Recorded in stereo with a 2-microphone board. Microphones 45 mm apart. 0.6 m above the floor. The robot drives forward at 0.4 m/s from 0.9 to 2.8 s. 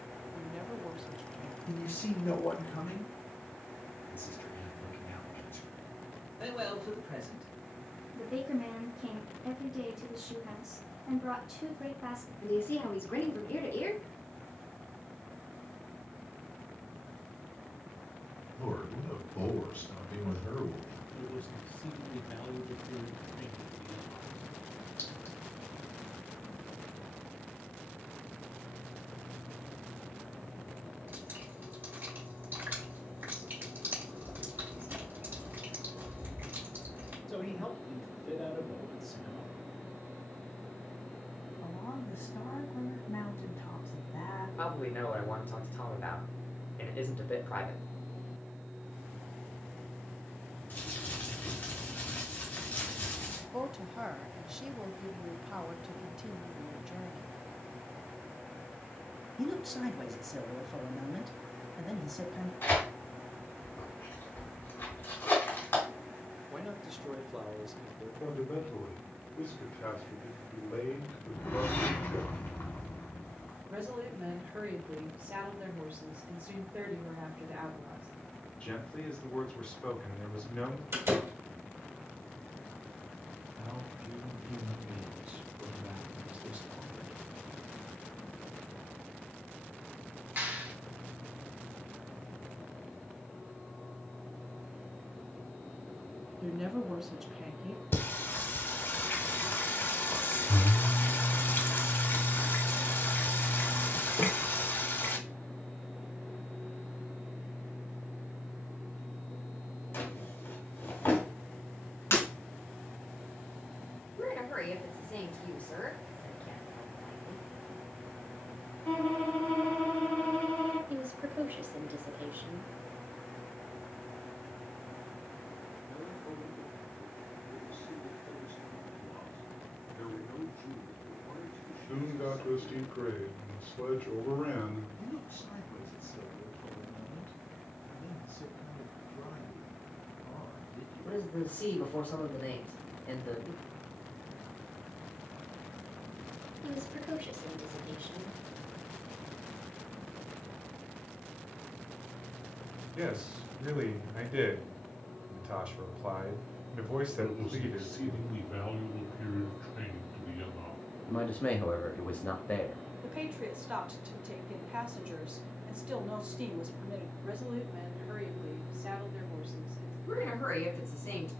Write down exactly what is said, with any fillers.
You never wore such a cape. And you see no one coming? Sister Anne looking out at you. Very well for the present. The baker man came every day to the shoe house and brought two great baskets. Do you see how he's grinning from ear to ear? Lord, what a bore stopping with her will be. It was an exceedingly valuable period of training for the office. So he helped me fit out a bow and saddle. Along the star-girt mountaintops of that... Probably know what I want to talk to Tom about, and it isn't a bit private. Go to her, and she will give you power to continue your journey. He looked sideways at Sylvia for a moment, and then he said kind of... Why not destroy flowers if they're... Fundamentally, this catastrophe could be laid to the front. Resolute men hurriedly saddled their horses, and soon thirty were after the outlaws. Gently as the words were spoken, there was no... How few human beings would laugh against this already. There never were such pancakes. We're in a hurry if it's the same to you, sir, said Canfield politely. He was precocious in dissipation. Mary opened the package, and it was sealed with Featherstone gloss. There were no jewels, but one or two sheets. Soon got to a steep grade, and the sledge overran. He looked sideways at Sylvia for a moment, and then he said kind of dryly, "Ah, did you?" What is the C before some of the names? And the... He was precocious in dissipation. Yes, really, I did, Natasha replied, in a voice that pleaded. It was an exceedingly valuable period of training to be young officer. To my dismay, however, it was not there. The Patriot stopped to take in passengers, and still no steam was permitted. Resolute men hurriedly saddled their horses. And... We're in a hurry if it's the same...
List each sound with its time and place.
0.3 s a woman speaking: 20° right (ahead or behind), 0.6 m; by 1.6 s 15° right (ahead or behind), 0.6 m
1.7 s a man speaking: 65° left (ahead or behind), 2.5 m; by 5.7 s 55° left (ahead or behind), 3 m
6.4 s a man speaking: 20° right (ahead or behind), 2 m
8.2 s a woman speaking: 10° right (ahead or behind), 1.0 m
12.4 s a woman speaking: 55° left (ahead or behind), 1.8 m
18.6 s a man speaking: 40° left (ahead or behind), 2.5 m
21.1 s a man speaking: 35° left (ahead or behind), 1.0 m
25.0 s a clink: 70° left (ahead or behind), 1.8 m
31.1 s dripping: 55° right (ahead or behind), 2.5 m
37.3 s a man speaking: 5° left (ahead or behind), 1.2 m
41.6 s a woman speaking: 70° left (ahead or behind), 3 m
44.6 s a man speaking: 45° left (ahead or behind), 1.5 m
50.7 s crumpling: 40° left (ahead or behind), 1.7 m
53.5 s a woman speaking: 15° right (ahead or behind), 0.6 m
59.4 s a man speaking: 5° right (ahead or behind), 0.6 m
62.6 s tearing paper: 60° left (ahead or behind), 3 m
66.5 s a man speaking: 10° right (ahead or behind), 0.6 m
68.2 s a man speaking: 40° left (ahead or behind), 1.6 m
71.2 s a whoosh: 70° left (ahead or behind), 1.7 m
73.7 s a woman speaking: 50° right (ahead or behind), 1.7 m
78.6 s a man speaking: 25° left (ahead or behind), 2 m
80.9 s a door slam: 70° right (ahead or behind), 2 m
83.6 s a man speaking: 35° right (ahead or behind), 1.5 m
90.4 s a clap: 50° right (ahead or behind), 1.7 m
96.4 s a woman speaking: 15° right (ahead or behind), 0.9 m
97.9 s singing: 60° left (ahead or behind), 0.7 m
104.2 s a snare drum: 40° right (ahead or behind), 2.0 m
109.9 s a drawer: 55° left (ahead or behind), 1.3 m
112.1 s breaking glass: 70° left (ahead or behind), 2.0 m
114.2 s a woman speaking: 35° left (ahead or behind), 2.5 m
118.8 s a violin: 35° left (ahead or behind), 1.6 m
120.9 s a woman speaking: 45° right (ahead or behind), 0.8 m
125.9 s a man speaking: 50° left (ahead or behind), 3 m
131.9 s a man speaking: 40° left (ahead or behind), 2.0 m
135.0 s a man speaking: 55° left (ahead or behind), 1.9 m
141.0 s a man speaking: 40° left (ahead or behind), 2.5 m
146.6 s a woman speaking: 45° right (ahead or behind), 1.3 m
152.9 s a man speaking: 30° right (ahead or behind), 1.2 m
157.2 s a man speaking: 30° left (ahead or behind), 1.9 m
161.1 s a man speaking: 35° left (ahead or behind), 0.6 m
163.0 s a woman speaking: 30° right (ahead or behind), 1.2 m
167.2 s a woman speaking: 35° right (ahead or behind), 1.4 m
170.1 s a woman speaking: 70° left (ahead or behind), 2.5 m